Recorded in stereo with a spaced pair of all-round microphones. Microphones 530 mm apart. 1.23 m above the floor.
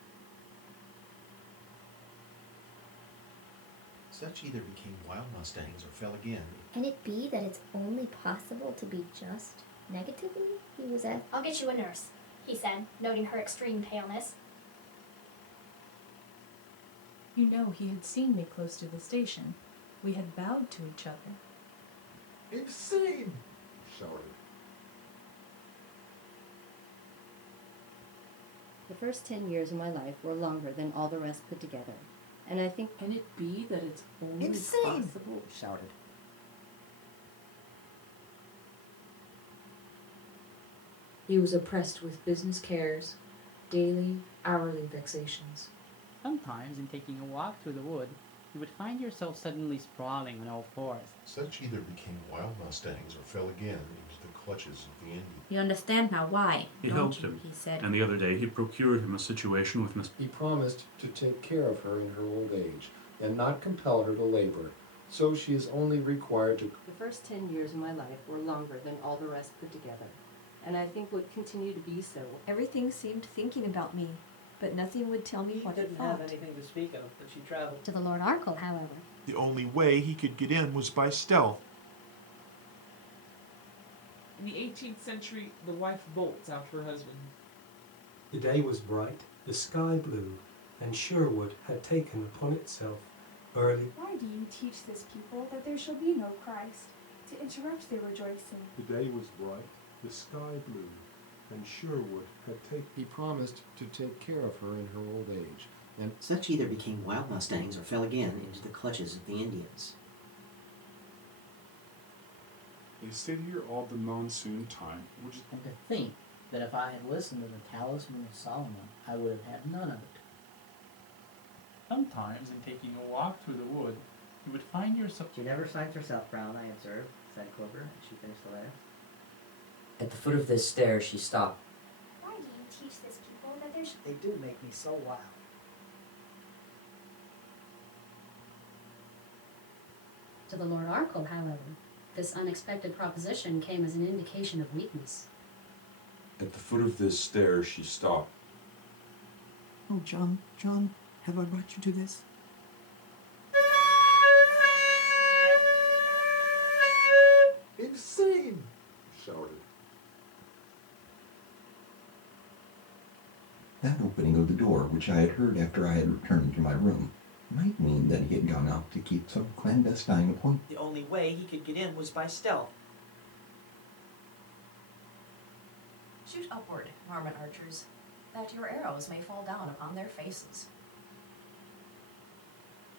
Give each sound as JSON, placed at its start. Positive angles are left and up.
{"t": 4.1, "sound": "a man speaking", "side_deg": -15, "distance_m": 1.6}
{"t": 6.7, "sound": "a woman speaking", "side_deg": -15, "distance_m": 0.8}
{"t": 11.3, "sound": "a woman speaking", "side_deg": 65, "distance_m": 1.7}
{"t": 17.4, "sound": "a woman speaking", "side_deg": 75, "distance_m": 0.8}
{"t": 22.5, "sound": "a man speaking", "side_deg": 50, "distance_m": 2.5}
{"t": 28.9, "sound": "a woman speaking", "side_deg": -15, "distance_m": 0.8}
{"t": 33.0, "sound": "a woman speaking", "side_deg": -25, "distance_m": 0.9}
{"t": 34.4, "sound": "a man speaking", "side_deg": 45, "distance_m": 0.7}
{"t": 41.3, "sound": "a woman speaking", "side_deg": 5, "distance_m": 1.8}
{"t": 46.2, "sound": "a man speaking", "side_deg": 0, "distance_m": 0.6}
{"t": 51.3, "sound": "a man speaking", "side_deg": 15, "distance_m": 2.0}
{"t": 55.5, "sound": "a woman speaking", "side_deg": 25, "distance_m": 0.8}
{"t": 56.8, "sound": "a man speaking", "side_deg": -30, "distance_m": 0.8}
{"t": 60.2, "sound": "a man speaking", "side_deg": -70, "distance_m": 1.7}
{"t": 66.9, "sound": "a woman speaking", "side_deg": 25, "distance_m": 2.0}
{"t": 72.5, "sound": "a woman speaking", "side_deg": 45, "distance_m": 0.7}
{"t": 75.5, "sound": "a man speaking", "side_deg": 65, "distance_m": 2.5}
{"t": 77.8, "sound": "a woman speaking", "side_deg": 40, "distance_m": 0.6}
{"t": 79.3, "sound": "a man speaking", "side_deg": -40, "distance_m": 0.6}
{"t": 84.4, "sound": "a woman speaking", "side_deg": 20, "distance_m": 0.9}
{"t": 88.3, "sound": "a man speaking", "side_deg": 35, "distance_m": 3.0}
{"t": 94.0, "sound": "a woman speaking", "side_deg": 65, "distance_m": 3.0}
{"t": 98.8, "sound": "a man speaking", "side_deg": 30, "distance_m": 0.8}
{"t": 103.0, "sound": "a man speaking", "side_deg": -40, "distance_m": 0.6}
{"t": 106.2, "sound": "a man speaking", "side_deg": -30, "distance_m": 1.1}
{"t": 113.0, "sound": "a man speaking", "side_deg": -15, "distance_m": 1.2}
{"t": 115.5, "sound": "a man speaking", "side_deg": 45, "distance_m": 1.4}
{"t": 121.9, "sound": "a man speaking", "side_deg": 65, "distance_m": 1.1}
{"t": 125.3, "sound": "a man speaking", "side_deg": 20, "distance_m": 1.0}
{"t": 130.0, "sound": "a man speaking", "side_deg": 65, "distance_m": 1.7}
{"t": 132.2, "sound": "a woman speaking", "side_deg": 30, "distance_m": 3.0}
{"t": 134.0, "sound": "a man speaking", "side_deg": 25, "distance_m": 2.5}
{"t": 140.5, "sound": "a woman speaking", "side_deg": 30, "distance_m": 3.0}
{"t": 146.4, "sound": "a man speaking", "side_deg": 50, "distance_m": 1.5}
{"t": 149.9, "sound": "a man speaking", "side_deg": 40, "distance_m": 0.6}
{"t": 153.5, "sound": "a flute", "side_deg": 50, "distance_m": 1.2}
{"t": 157.8, "sound": "a man speaking", "side_deg": 30, "distance_m": 2.5}
{"t": 163.8, "sound": "a man speaking", "side_deg": 65, "distance_m": 1.0}
{"t": 170.7, "sound": "a man speaking", "side_deg": 65, "distance_m": 1.2}
{"t": 176.3, "sound": "a woman speaking", "side_deg": -65, "distance_m": 1.9}